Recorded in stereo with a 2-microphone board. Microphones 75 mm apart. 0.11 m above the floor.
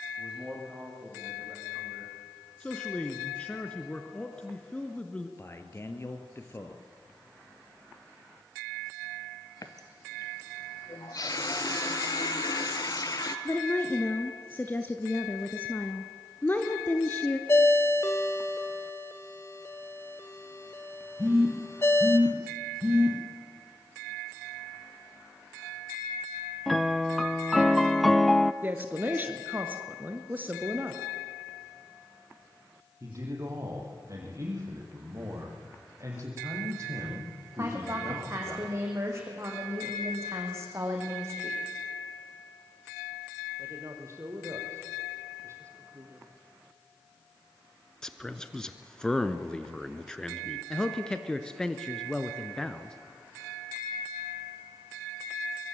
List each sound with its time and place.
0.2 s a man speaking: 10° right (ahead or behind), 7.5 m; by 2.1 s 25° right (ahead or behind), 8 m
2.6 s a man speaking: 15° left (ahead or behind), 1.7 m
5.4 s a man speaking: 35° left (ahead or behind), 2 m
9.6 s a running tap: 50° left (ahead or behind), 1.3 m
13.4 s a woman speaking: 25° left (ahead or behind), 1.3 m
17.5 s a ringtone: 35° left (ahead or behind), 1.5 m
21.2 s a phone buzzing: 20° right (ahead or behind), 3.5 m
26.7 s a piano: centre (ahead or behind), 0.7 m
28.6 s a woman speaking: 25° right (ahead or behind), 1.9 m
33.0 s a man speaking: 40° right (ahead or behind), 5.5 m
37.6 s a woman speaking: 35° right (ahead or behind), 5 m
43.6 s a woman speaking: 40° right (ahead or behind), 4 m
48.0 s a man speaking: 10° left (ahead or behind), 1.2 m
50.7 s a man speaking: 10° left (ahead or behind), 1.3 m